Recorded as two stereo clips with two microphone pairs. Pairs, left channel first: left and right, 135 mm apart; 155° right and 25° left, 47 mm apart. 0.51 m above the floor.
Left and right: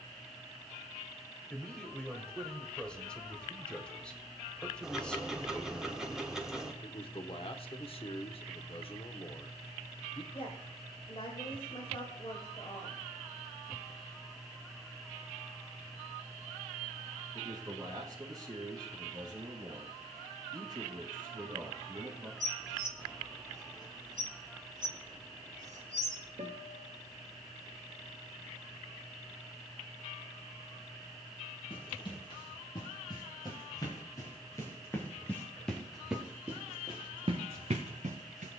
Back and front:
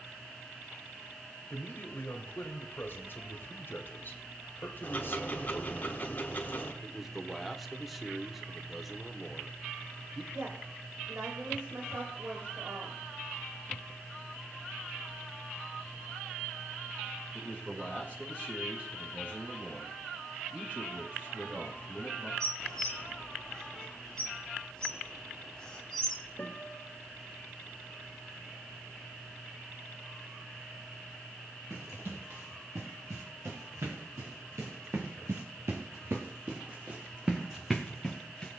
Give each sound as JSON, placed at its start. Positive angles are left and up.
{"t": 1.5, "sound": "a man speaking", "azimuth_deg": 170, "distance_m": 2.0}
{"t": 4.8, "sound": "ticking", "azimuth_deg": -175, "distance_m": 1.5}
{"t": 6.8, "sound": "a man speaking", "azimuth_deg": 110, "distance_m": 1.2}
{"t": 10.3, "sound": "a woman speaking", "azimuth_deg": 40, "distance_m": 1.9}
{"t": 17.3, "sound": "a man speaking", "azimuth_deg": -30, "distance_m": 5.5}
{"t": 22.4, "sound": "dishes clattering", "azimuth_deg": -75, "distance_m": 2.0}
{"t": 26.4, "sound": "a guitar", "azimuth_deg": -110, "distance_m": 2.5}
{"t": 31.7, "sound": "running footsteps", "azimuth_deg": 35, "distance_m": 7.0}